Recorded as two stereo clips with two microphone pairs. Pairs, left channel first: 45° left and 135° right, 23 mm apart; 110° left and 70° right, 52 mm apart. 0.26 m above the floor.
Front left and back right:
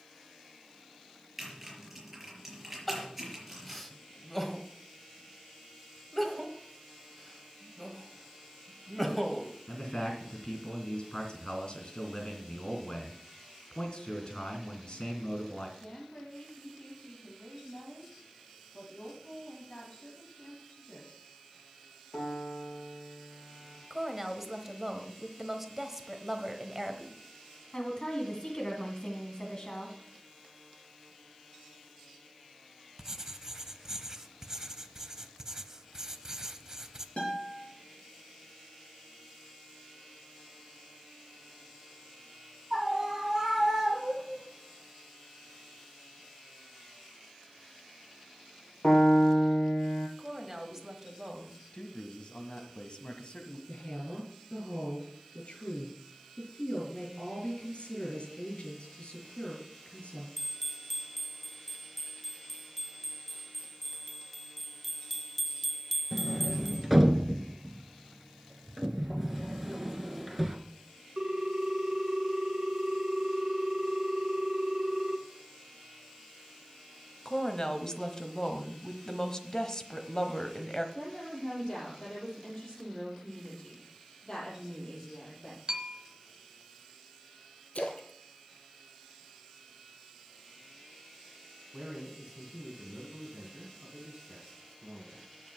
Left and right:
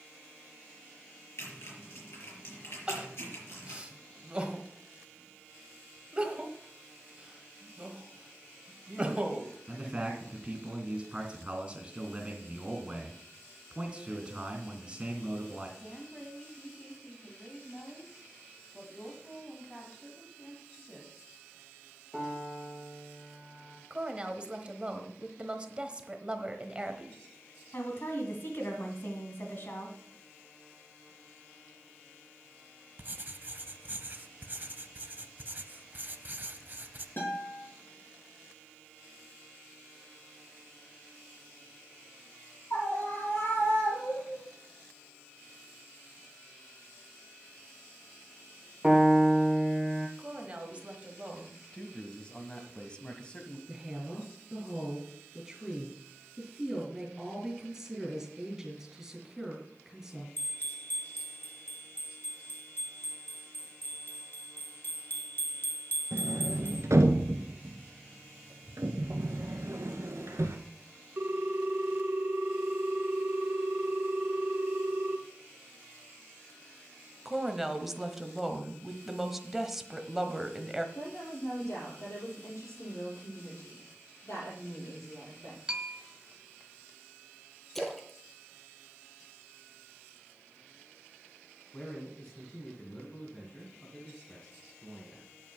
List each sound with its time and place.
1.4 s typing on a keyboard: 135° left, 5 m
2.9 s crying: 25° right, 1.5 m
9.7 s a man speaking: straight ahead, 3 m
15.8 s a woman speaking: 45° left, 2 m
22.1 s a piano: 30° left, 3.5 m
23.9 s a woman speaking: 85° right, 1.1 m
27.7 s a woman speaking: 85° left, 1.9 m
33.0 s writing: 85° right, 0.7 m
37.2 s a guitar: 70° left, 5 m
42.7 s a scream: 150° left, 6 m
48.8 s a piano: 15° left, 1.7 m
50.2 s a woman speaking: 95° right, 1.4 m
51.7 s a man speaking: 50° left, 1.3 m
53.7 s a woman speaking: 15° left, 4 m
60.4 s a bell: 140° left, 1.0 m
66.1 s a sliding door: 60° right, 1.3 m
71.2 s a ringtone: 105° right, 1.1 m
77.2 s a woman speaking: 15° left, 1.0 m
81.0 s a woman speaking: 100° left, 7.5 m
85.7 s a bell: 125° right, 1.1 m
87.8 s a splash: 30° left, 1.4 m
91.7 s a man speaking: 170° left, 2.5 m